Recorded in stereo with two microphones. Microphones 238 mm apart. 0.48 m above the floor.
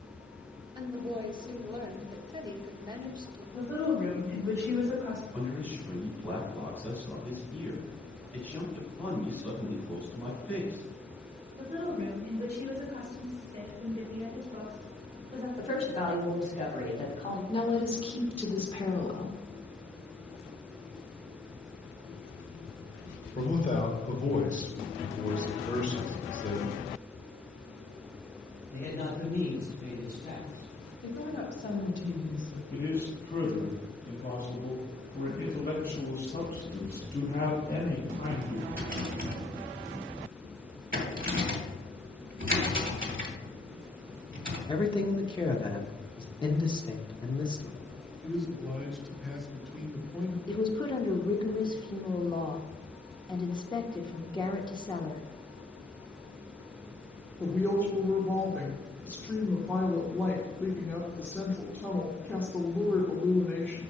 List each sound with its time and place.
0.8 s a woman speaking: 20° right (ahead or behind), 1.0 m
3.5 s a woman speaking: 20° left (ahead or behind), 3 m
5.3 s a man speaking: 5° left (ahead or behind), 3 m
11.6 s a woman speaking: 25° right (ahead or behind), 1.6 m
15.6 s a woman speaking: 30° left (ahead or behind), 3 m
17.5 s a woman speaking: 25° left (ahead or behind), 0.9 m
23.4 s a man speaking: 35° left (ahead or behind), 1.5 m
28.7 s a man speaking: 40° left (ahead or behind), 2.5 m
31.0 s a woman speaking: 55° left (ahead or behind), 1.8 m
32.7 s a man speaking: 40° left (ahead or behind), 3 m
38.7 s a rattle: 40° right (ahead or behind), 1.2 m
44.7 s a man speaking: 20° left (ahead or behind), 0.7 m
48.2 s a man speaking: 5° right (ahead or behind), 1.0 m
50.5 s a woman speaking: 20° left (ahead or behind), 0.7 m
57.4 s a woman speaking: 10° left (ahead or behind), 1.0 m